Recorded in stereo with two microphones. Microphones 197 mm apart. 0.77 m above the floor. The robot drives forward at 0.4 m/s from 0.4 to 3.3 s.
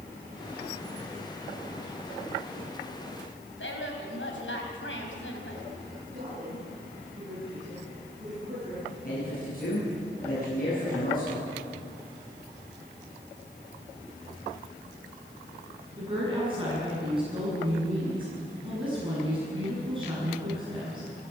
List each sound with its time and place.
3.6 s a woman speaking: 85° left, 4.5 m
6.1 s a woman speaking: 40° right (ahead or behind), 8.5 m
9.0 s a man speaking: 50° left (ahead or behind), 10 m
16.0 s a woman speaking: 25° right (ahead or behind), 7.5 m